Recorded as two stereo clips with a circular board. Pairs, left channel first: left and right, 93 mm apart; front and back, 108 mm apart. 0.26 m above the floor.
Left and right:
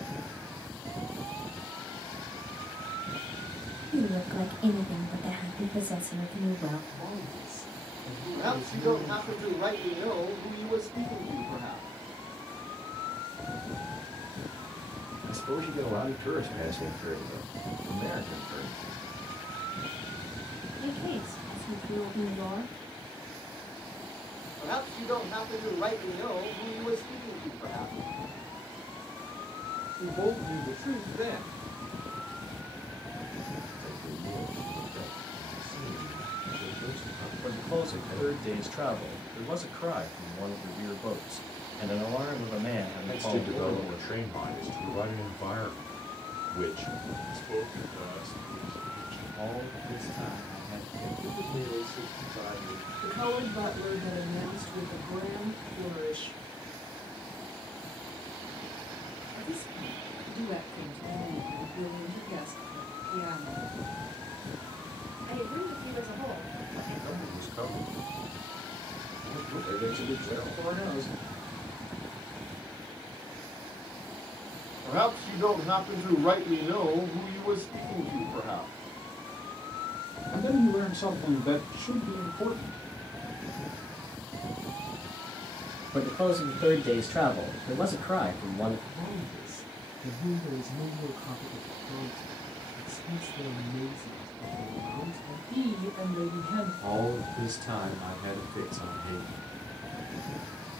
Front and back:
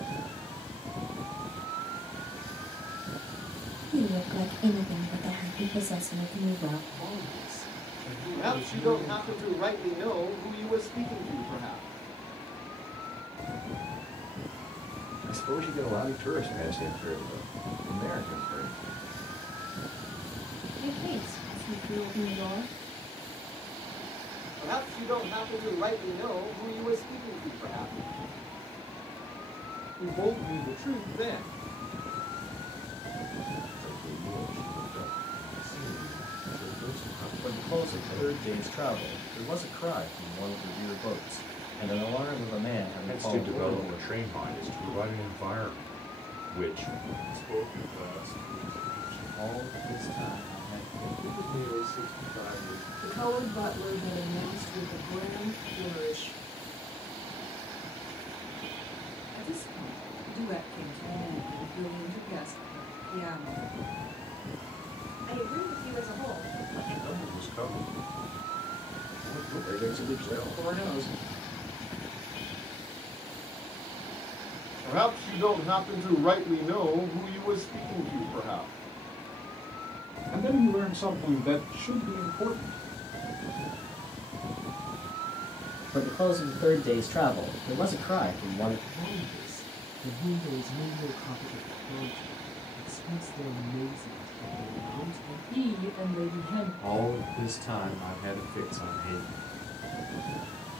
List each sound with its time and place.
3.9 s a woman speaking: 155° right, 1.3 m
6.9 s a woman speaking: 150° right, 1.8 m
8.3 s a man speaking: 90° right, 1.5 m
15.2 s a man speaking: 100° right, 2.0 m
20.8 s a woman speaking: 145° right, 1.5 m
24.6 s a man speaking: 155° left, 1.2 m
30.0 s a woman speaking: 50° right, 1.2 m
33.8 s a man speaking: 70° right, 3 m
37.4 s a man speaking: 20° right, 1.0 m
43.1 s a man speaking: 120° left, 1.0 m
47.3 s a man speaking: 170° left, 1.3 m
49.4 s a man speaking: 15° right, 1.1 m
51.2 s a man speaking: 65° right, 2.5 m
53.0 s a woman speaking: 65° right, 3 m
59.3 s a woman speaking: 70° right, 2.5 m
65.3 s a woman speaking: 85° right, 2.0 m
67.0 s a man speaking: 75° right, 1.2 m
69.6 s a man speaking: 95° right, 1.6 m
74.8 s a man speaking: 125° right, 1.1 m
80.3 s a man speaking: 120° left, 1.1 m
85.9 s a man speaking: 15° right, 1.3 m
88.9 s a woman speaking: 45° right, 1.9 m
95.5 s a woman speaking: 45° right, 2.5 m
96.8 s a man speaking: 60° right, 1.5 m